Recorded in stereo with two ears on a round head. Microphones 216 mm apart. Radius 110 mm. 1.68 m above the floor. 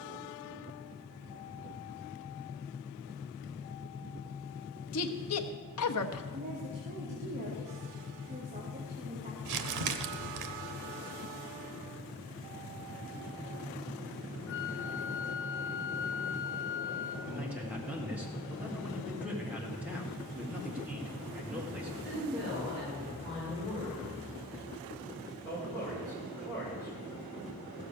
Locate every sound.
4.9 s a woman speaking: 60° left (ahead or behind), 1.1 m
6.3 s a woman speaking: 25° right (ahead or behind), 1.9 m
9.4 s crumpling: 85° right, 0.8 m
14.5 s a flute: 45° left (ahead or behind), 0.5 m
17.3 s a man speaking: 5° right (ahead or behind), 1.8 m
22.0 s a woman speaking: 15° left (ahead or behind), 5.5 m
25.4 s a man speaking: 5° left (ahead or behind), 5.5 m